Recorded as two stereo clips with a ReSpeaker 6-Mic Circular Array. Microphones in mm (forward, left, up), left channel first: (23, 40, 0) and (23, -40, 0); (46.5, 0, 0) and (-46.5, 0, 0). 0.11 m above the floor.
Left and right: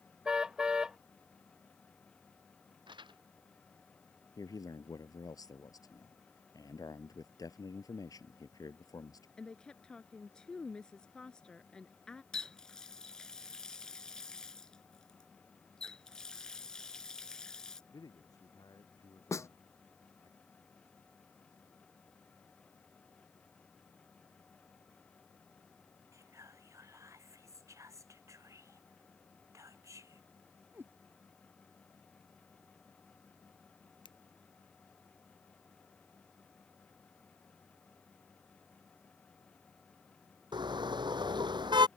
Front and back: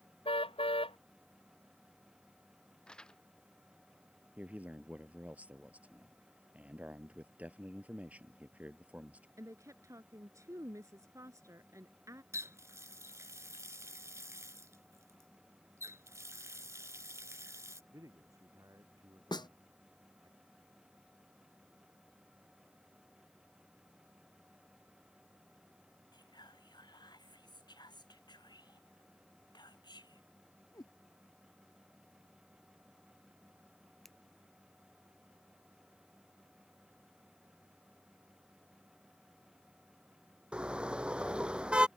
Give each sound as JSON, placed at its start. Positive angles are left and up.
{"t": 0.2, "sound": "a car horn", "azimuth_deg": -10}
{"t": 2.9, "sound": "crumpling", "azimuth_deg": -80}
{"t": 4.4, "sound": "a man speaking", "azimuth_deg": 110}
{"t": 9.4, "sound": "a woman speaking", "azimuth_deg": 160}
{"t": 12.3, "sound": "a running tap", "azimuth_deg": 160}
{"t": 17.9, "sound": "a man speaking", "azimuth_deg": 125}
{"t": 19.3, "sound": "a snare drum", "azimuth_deg": 35}
{"t": 26.1, "sound": "whispering", "azimuth_deg": -40}
{"t": 30.7, "sound": "a cat meowing", "azimuth_deg": -35}
{"t": 34.0, "sound": "a finger snap", "azimuth_deg": 85}
{"t": 40.5, "sound": "a car horn", "azimuth_deg": -100}